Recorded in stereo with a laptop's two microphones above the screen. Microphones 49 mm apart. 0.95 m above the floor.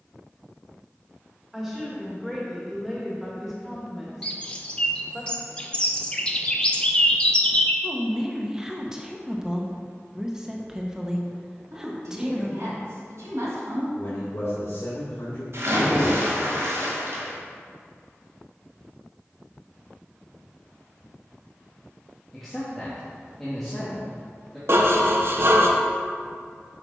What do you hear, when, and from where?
1.5 s a woman speaking: 5° right (ahead or behind), 1.5 m
4.2 s a bird: 20° left (ahead or behind), 0.5 m
7.8 s a woman speaking: 10° right (ahead or behind), 0.7 m
11.7 s a woman speaking: 70° right (ahead or behind), 2 m
14.0 s a man speaking: 50° left (ahead or behind), 2 m
15.5 s a splash: 65° right (ahead or behind), 2 m
22.3 s a man speaking: centre (ahead or behind), 1.6 m
24.7 s dishes clattering: 55° right (ahead or behind), 0.7 m